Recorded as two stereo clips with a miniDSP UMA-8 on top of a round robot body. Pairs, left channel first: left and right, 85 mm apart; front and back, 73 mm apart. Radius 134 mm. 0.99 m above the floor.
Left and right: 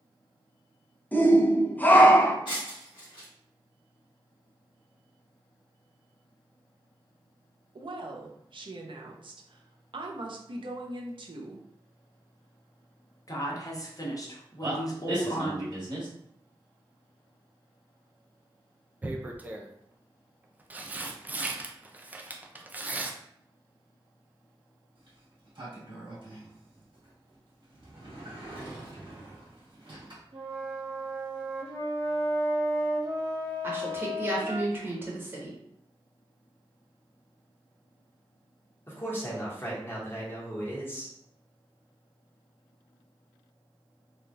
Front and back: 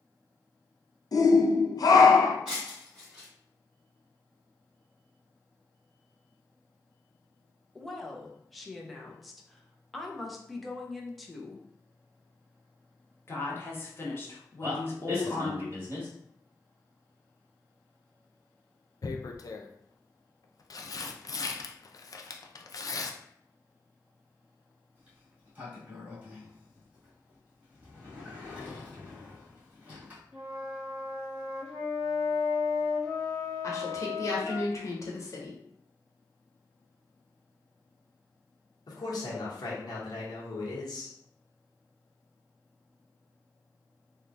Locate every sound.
1.1 s a shout: 25° left, 0.7 m
2.5 s breaking glass: 100° left, 0.7 m
7.8 s a woman speaking: 90° right, 0.8 m
13.3 s a woman speaking: 50° left, 1.1 m
14.6 s a man speaking: 125° right, 1.8 m
19.0 s tearing paper: 20° right, 0.5 m
24.9 s a sliding door: 110° right, 1.9 m
30.3 s a flute: 95° right, 1.4 m
33.6 s a woman speaking: 30° right, 1.2 m
38.9 s a man speaking: 25° left, 1.2 m